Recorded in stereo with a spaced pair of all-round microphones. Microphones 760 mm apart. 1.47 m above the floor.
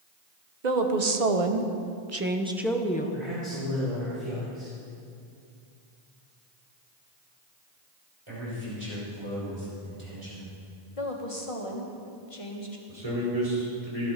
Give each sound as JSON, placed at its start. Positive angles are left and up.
{"t": 0.6, "sound": "a woman speaking", "side_deg": -65, "distance_m": 1.4}
{"t": 3.1, "sound": "a man speaking", "side_deg": -45, "distance_m": 3.5}
{"t": 8.3, "sound": "a man speaking", "side_deg": -40, "distance_m": 6.5}
{"t": 11.0, "sound": "a woman speaking", "side_deg": 45, "distance_m": 1.9}
{"t": 12.9, "sound": "a man speaking", "side_deg": -50, "distance_m": 4.5}